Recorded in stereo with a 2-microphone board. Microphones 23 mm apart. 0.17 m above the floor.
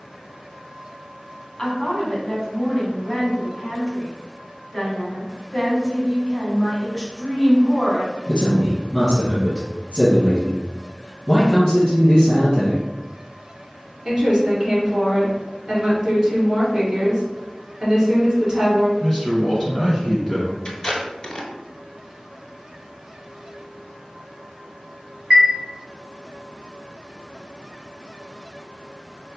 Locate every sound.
1.6 s a woman speaking: 20° left (ahead or behind), 1.1 m
8.3 s a man speaking: 20° left (ahead or behind), 1.8 m
14.1 s a woman speaking: 20° right (ahead or behind), 1.5 m
19.0 s a man speaking: centre (ahead or behind), 1.7 m
20.6 s tape being pulled: 35° left (ahead or behind), 0.9 m
25.3 s a chime: 20° right (ahead or behind), 1.7 m